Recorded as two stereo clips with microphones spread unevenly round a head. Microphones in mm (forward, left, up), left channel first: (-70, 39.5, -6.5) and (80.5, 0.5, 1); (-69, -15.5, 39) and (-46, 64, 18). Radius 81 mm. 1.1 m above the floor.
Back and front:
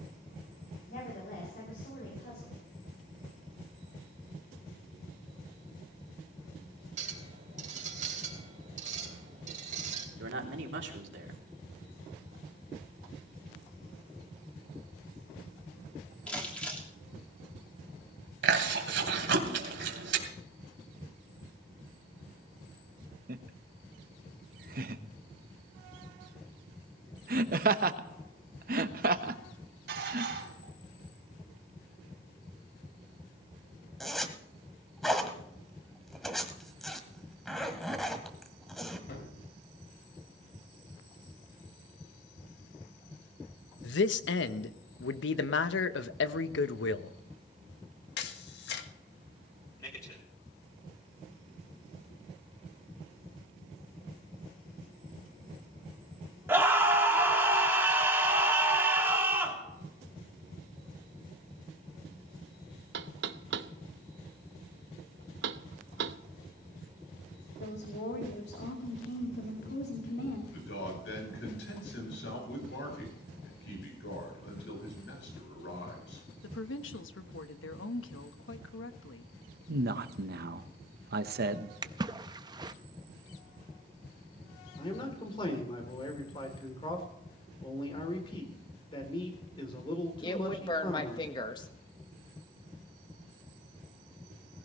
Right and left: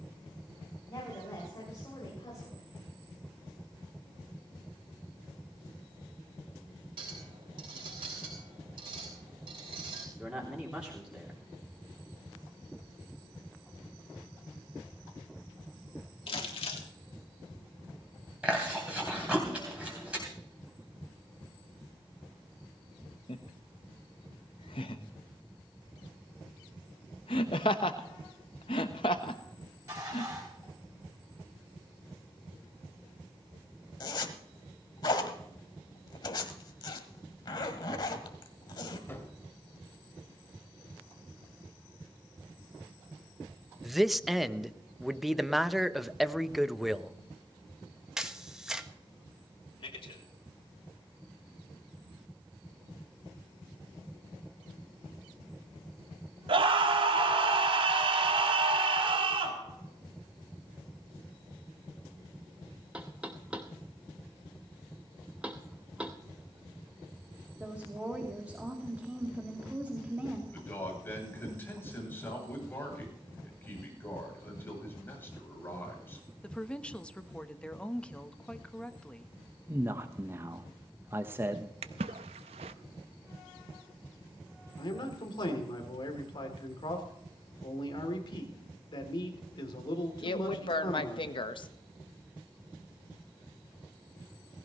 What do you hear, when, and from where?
0.9 s a woman speaking: 155° right, 6 m
7.0 s a clink: 25° left, 4.5 m
10.2 s a man speaking: 5° right, 3 m
16.3 s crumpling: 110° right, 3 m
18.4 s chewing: 15° right, 2.5 m
23.3 s laughter: 55° right, 1.0 m
29.9 s dishes clattering: 5° left, 4.5 m
34.0 s a zipper: 105° right, 1.5 m
39.1 s a gunshot: 165° right, 2.5 m
43.8 s a man speaking: 160° left, 0.9 m
48.2 s a camera shutter: 155° left, 1.4 m
49.8 s a man speaking: 125° right, 5 m
56.5 s a scream: 60° left, 3 m
62.9 s knocking: 10° right, 0.8 m
67.6 s a woman speaking: 150° left, 2.5 m
70.5 s a man speaking: 170° right, 9 m
76.4 s a woman speaking: 175° left, 1.2 m
79.7 s a man speaking: 10° left, 1.1 m
81.8 s a splash: 50° left, 0.6 m
84.8 s a man speaking: 130° right, 3 m
90.2 s a woman speaking: 130° right, 1.4 m